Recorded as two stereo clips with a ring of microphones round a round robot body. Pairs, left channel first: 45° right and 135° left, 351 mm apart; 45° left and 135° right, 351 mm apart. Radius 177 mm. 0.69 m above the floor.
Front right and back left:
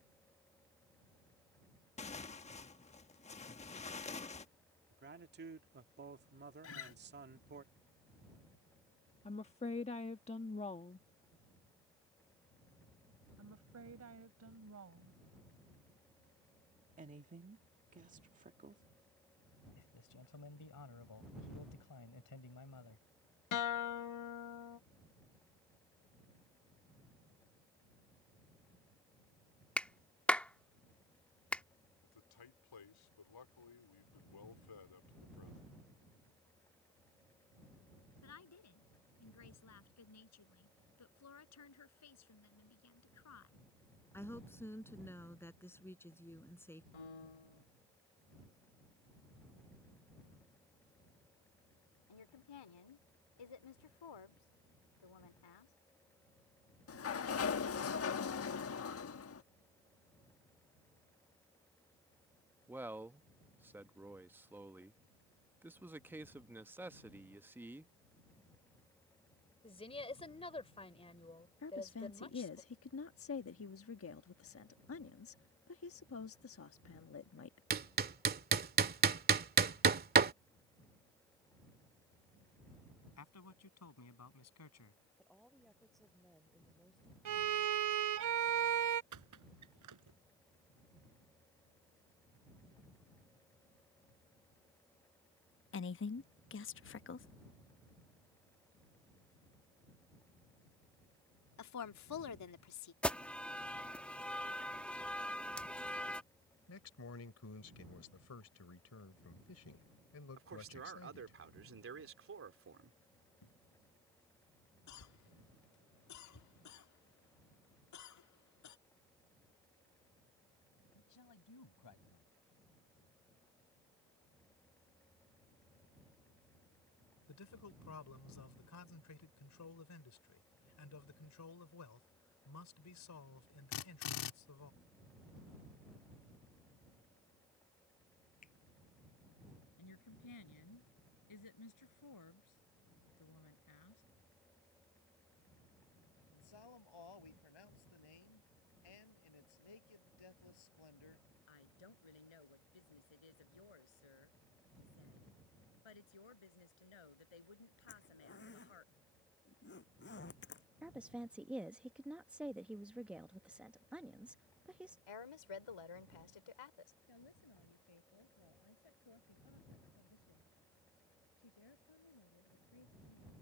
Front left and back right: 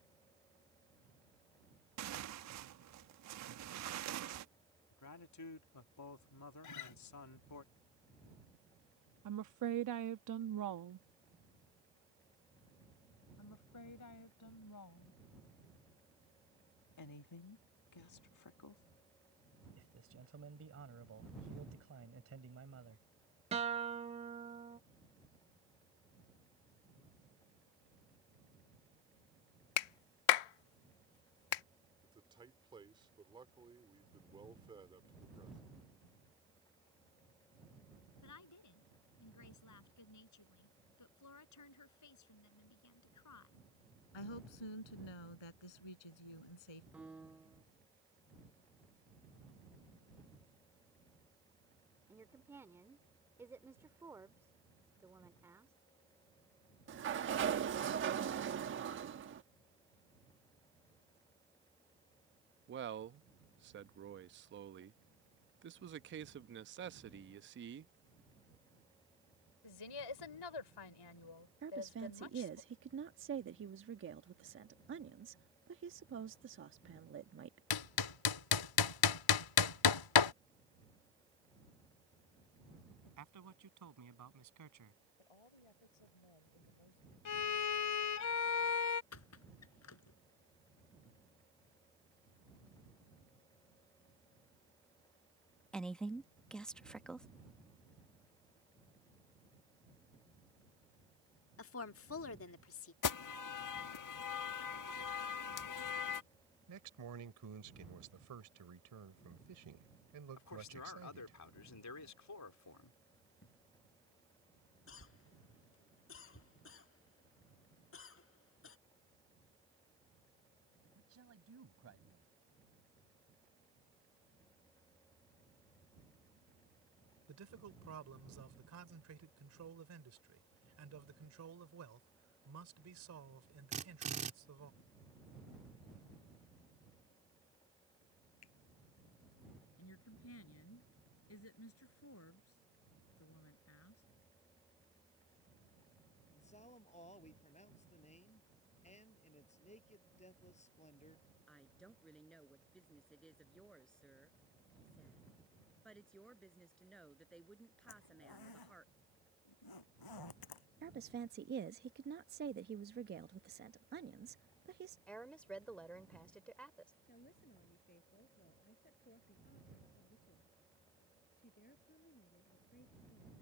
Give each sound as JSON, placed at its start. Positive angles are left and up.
{"t": 2.0, "sound": "tearing paper", "azimuth_deg": -110}
{"t": 4.9, "sound": "a man speaking", "azimuth_deg": 80}
{"t": 6.6, "sound": "a guitar", "azimuth_deg": 5}
{"t": 9.2, "sound": "a woman speaking", "azimuth_deg": -115}
{"t": 13.4, "sound": "a woman speaking", "azimuth_deg": 85}
{"t": 17.0, "sound": "a woman speaking", "azimuth_deg": 70}
{"t": 19.8, "sound": "a man speaking", "azimuth_deg": -80}
{"t": 23.5, "sound": "a guitar", "azimuth_deg": -65}
{"t": 29.8, "sound": "a clap", "azimuth_deg": 40}
{"t": 32.0, "sound": "a man speaking", "azimuth_deg": -60}
{"t": 38.2, "sound": "a woman speaking", "azimuth_deg": 0}
{"t": 44.1, "sound": "a woman speaking", "azimuth_deg": 40}
{"t": 46.9, "sound": "a piano", "azimuth_deg": -50}
{"t": 52.1, "sound": "a woman speaking", "azimuth_deg": -55}
{"t": 56.9, "sound": "a sliding door", "azimuth_deg": -85}
{"t": 62.7, "sound": "a man speaking", "azimuth_deg": -145}
{"t": 69.6, "sound": "a woman speaking", "azimuth_deg": 30}
{"t": 71.6, "sound": "a woman speaking", "azimuth_deg": -85}
{"t": 77.7, "sound": "hammering", "azimuth_deg": 70}
{"t": 83.2, "sound": "a man speaking", "azimuth_deg": -90}
{"t": 85.2, "sound": "a woman speaking", "azimuth_deg": 45}
{"t": 87.2, "sound": "a violin", "azimuth_deg": 90}
{"t": 89.1, "sound": "a squeak", "azimuth_deg": 95}
{"t": 95.7, "sound": "a woman speaking", "azimuth_deg": -40}
{"t": 101.6, "sound": "a woman speaking", "azimuth_deg": -5}
{"t": 103.0, "sound": "an alarm", "azimuth_deg": 40}
{"t": 106.7, "sound": "a man speaking", "azimuth_deg": -95}
{"t": 110.4, "sound": "a man speaking", "azimuth_deg": 85}
{"t": 113.4, "sound": "an explosion", "azimuth_deg": -15}
{"t": 114.9, "sound": "a cough", "azimuth_deg": -5}
{"t": 121.0, "sound": "a man speaking", "azimuth_deg": -85}
{"t": 127.3, "sound": "a man speaking", "azimuth_deg": -90}
{"t": 133.7, "sound": "a drill", "azimuth_deg": -65}
{"t": 138.4, "sound": "a finger snap", "azimuth_deg": 25}
{"t": 139.8, "sound": "a woman speaking", "azimuth_deg": -5}
{"t": 146.3, "sound": "a man speaking", "azimuth_deg": -25}
{"t": 151.5, "sound": "a woman speaking", "azimuth_deg": -45}
{"t": 157.9, "sound": "a zipper", "azimuth_deg": 15}
{"t": 160.8, "sound": "a woman speaking", "azimuth_deg": -140}
{"t": 165.1, "sound": "a woman speaking", "azimuth_deg": -40}
{"t": 167.1, "sound": "a woman speaking", "azimuth_deg": -20}